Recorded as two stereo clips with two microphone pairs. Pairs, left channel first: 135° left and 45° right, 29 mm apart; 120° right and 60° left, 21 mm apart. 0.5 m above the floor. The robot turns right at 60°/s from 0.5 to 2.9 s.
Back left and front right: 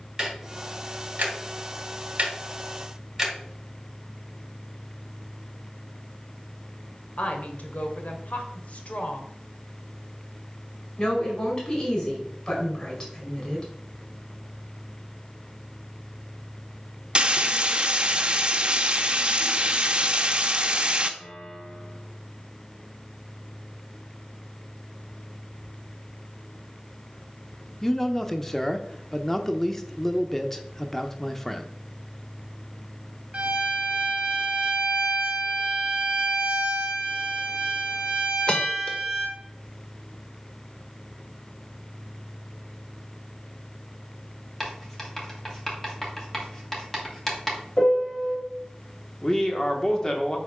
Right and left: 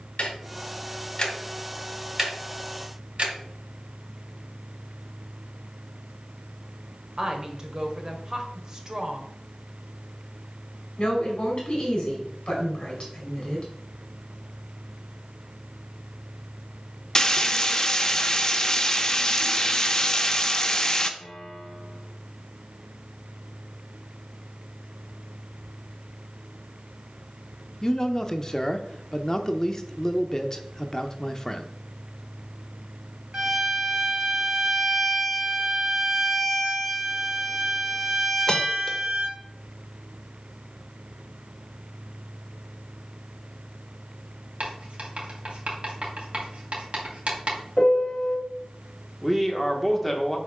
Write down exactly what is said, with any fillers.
I need to go for them hot and strong. No, it won't be easy, Button-Bright admitted. You know nothing, sir, but not the least little bit about my friend. We are both at a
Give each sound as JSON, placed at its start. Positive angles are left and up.
{"t": 0.2, "sound": "ticking", "azimuth_deg": -115, "distance_m": 2.5}
{"t": 7.2, "sound": "a woman speaking", "azimuth_deg": 110, "distance_m": 1.6}
{"t": 11.0, "sound": "a woman speaking", "azimuth_deg": -165, "distance_m": 4.0}
{"t": 17.1, "sound": "frying", "azimuth_deg": -70, "distance_m": 0.8}
{"t": 21.2, "sound": "a piano", "azimuth_deg": 170, "distance_m": 4.5}
{"t": 27.8, "sound": "a man speaking", "azimuth_deg": -160, "distance_m": 0.8}
{"t": 33.3, "sound": "a violin", "azimuth_deg": 5, "distance_m": 2.5}
{"t": 38.5, "sound": "a bell", "azimuth_deg": 180, "distance_m": 1.5}
{"t": 44.6, "sound": "writing", "azimuth_deg": 55, "distance_m": 2.5}
{"t": 47.8, "sound": "a piano", "azimuth_deg": -165, "distance_m": 2.0}
{"t": 49.2, "sound": "a man speaking", "azimuth_deg": 150, "distance_m": 1.3}